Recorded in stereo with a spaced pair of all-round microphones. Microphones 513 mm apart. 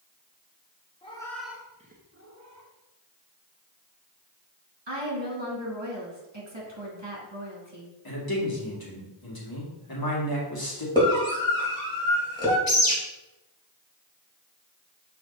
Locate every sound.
1.0 s a cat meowing: 10° left (ahead or behind), 1.2 m; by 2.7 s 40° right (ahead or behind), 1.2 m
4.9 s a woman speaking: 55° right (ahead or behind), 2.5 m
8.1 s a man speaking: 45° left (ahead or behind), 2.0 m
10.9 s a scream: 10° left (ahead or behind), 3 m
12.7 s a bird: 45° left (ahead or behind), 2.5 m